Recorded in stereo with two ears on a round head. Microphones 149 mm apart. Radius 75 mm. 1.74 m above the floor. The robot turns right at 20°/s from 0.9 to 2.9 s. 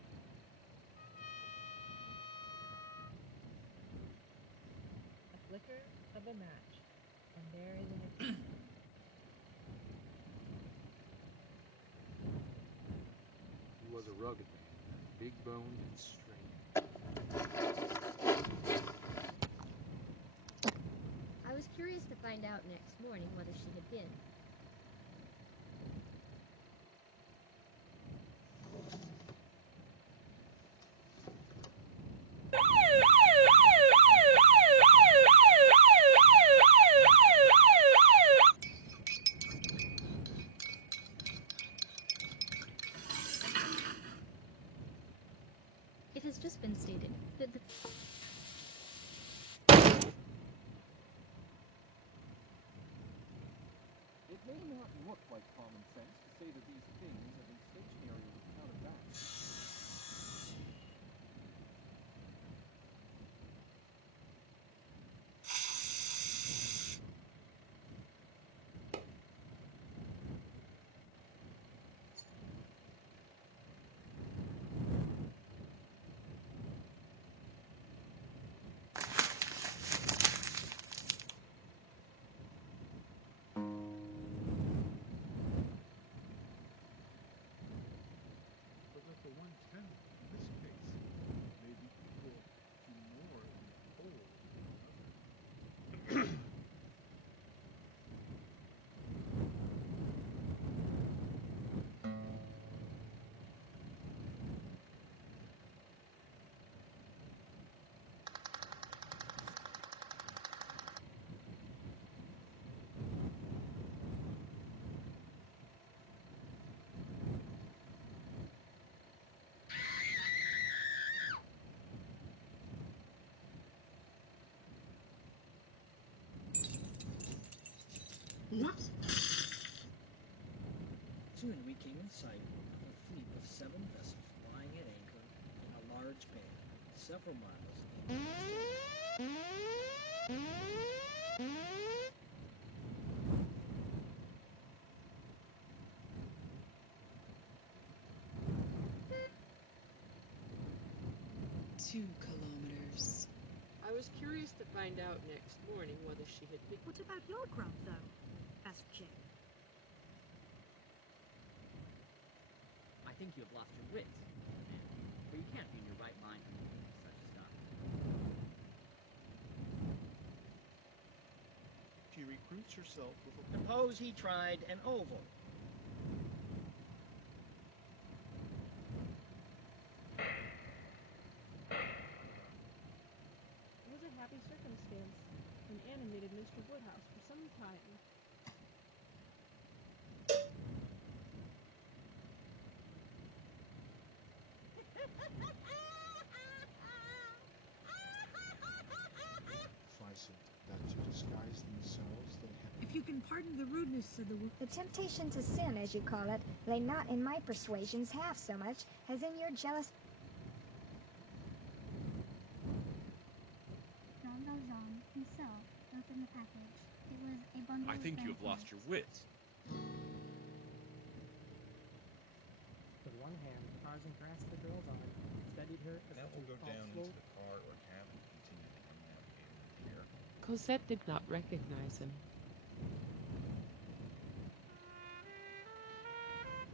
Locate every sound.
0.9 s a trumpet: 120° left; by 3.2 s 160° left
5.3 s a woman speaking: 50° right (ahead or behind)
8.2 s throat clearing: 80° right
13.8 s a man speaking: 25° right (ahead or behind)
16.8 s dishes clattering: 20° left (ahead or behind)
19.4 s chewing: 20° right (ahead or behind)
21.4 s a woman speaking: 65° left (ahead or behind)
28.4 s a drawer: 25° left (ahead or behind)
32.5 s an alarm: 40° right (ahead or behind)
38.6 s cutlery clinking: 20° right (ahead or behind)
42.9 s dishes clattering: 55° right (ahead or behind)
46.1 s a woman speaking: 60° left (ahead or behind)
47.7 s frying: 30° left (ahead or behind)
49.7 s a door slam: 35° right (ahead or behind)
54.3 s a man speaking: 35° right (ahead or behind)
59.1 s sawing: 40° left (ahead or behind)
65.4 s a hiss: 50° right (ahead or behind)
68.9 s a pop: 50° right (ahead or behind)
72.2 s a rattle: 15° right (ahead or behind)
79.0 s crumpling: 20° right (ahead or behind)
83.6 s a guitar: 15° left (ahead or behind)
88.9 s a man speaking: 75° left (ahead or behind)
95.9 s a cough: 60° left (ahead or behind)
102.0 s a guitar: 80° right
108.3 s a rattle: 30° right (ahead or behind)
119.7 s a scream: 60° left (ahead or behind)
126.5 s keys jangling: 10° right (ahead or behind)
128.5 s breaking glass: 85° left
131.4 s a man speaking: 65° left (ahead or behind)
138.1 s an alarm: 50° left (ahead or behind)
149.1 s a car horn: 65° left (ahead or behind)
151.8 s a woman speaking: 50° left (ahead or behind)
153.8 s a woman speaking: 65° right (ahead or behind)
156.9 s a woman speaking: 10° right (ahead or behind)
163.1 s a man speaking: 80° left
172.1 s a man speaking: 40° right (ahead or behind)
173.5 s a man speaking: 80° right
180.2 s a gunshot: 65° left (ahead or behind)
183.8 s a woman speaking: 45° left (ahead or behind)
188.5 s a drawer: 20° left (ahead or behind)
190.3 s a cowbell: 45° right (ahead or behind)
194.8 s laughter: 70° left (ahead or behind)
199.8 s a man speaking: 25° left (ahead or behind)
202.8 s a woman speaking: 65° left (ahead or behind)
204.6 s a woman speaking: 25° right (ahead or behind)
214.2 s a woman speaking: 60° right (ahead or behind)
217.9 s a man speaking: 60° right (ahead or behind)
219.7 s a guitar: 60° left (ahead or behind)
223.1 s a man speaking: 55° left (ahead or behind)
226.1 s a man speaking: 60° left (ahead or behind)
230.4 s a woman speaking: 40° right (ahead or behind)
234.7 s a trumpet: 55° right (ahead or behind)